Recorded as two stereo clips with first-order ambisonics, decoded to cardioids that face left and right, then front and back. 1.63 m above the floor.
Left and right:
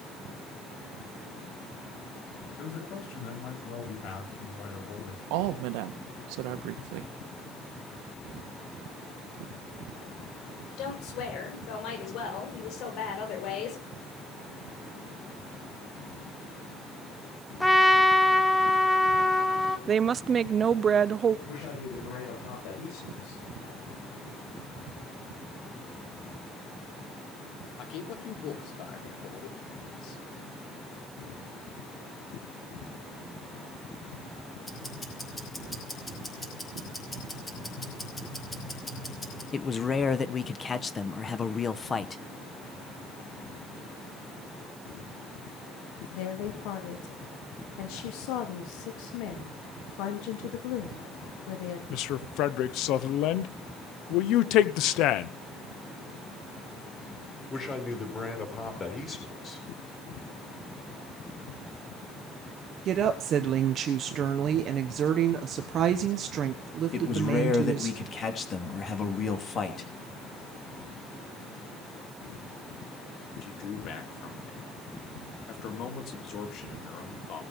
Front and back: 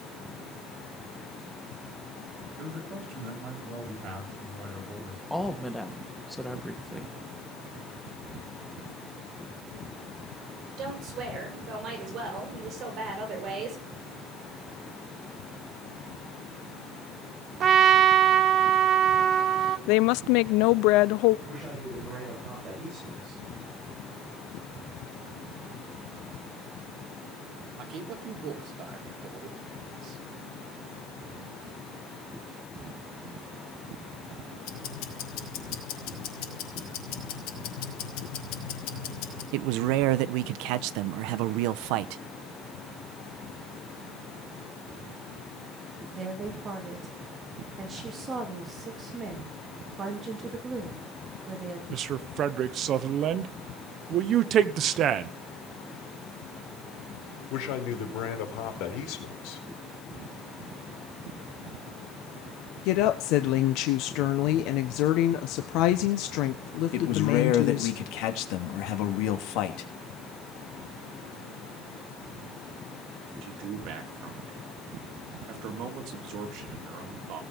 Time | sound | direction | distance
2.6 | a man speaking | 125° left | 8 m
5.3 | a woman speaking | 90° right | 1.5 m
10.8 | a woman speaking | 125° left | 8 m
17.6 | a trumpet | 175° left | 1.0 m
19.9 | a woman speaking | 25° right | 0.6 m
21.5 | a man speaking | 110° left | 9 m
27.8 | a man speaking | 125° left | 3.5 m
34.6 | ticking | 10° left | 5.5 m
39.5 | a man speaking | 160° left | 1.0 m
46.1 | a woman speaking | 115° left | 3 m
51.9 | a man speaking | 130° left | 1.1 m
57.5 | a man speaking | 25° left | 4.5 m
62.9 | a woman speaking | 35° right | 1.2 m
66.9 | a man speaking | 25° left | 3 m
73.4 | a man speaking | 140° left | 3.5 m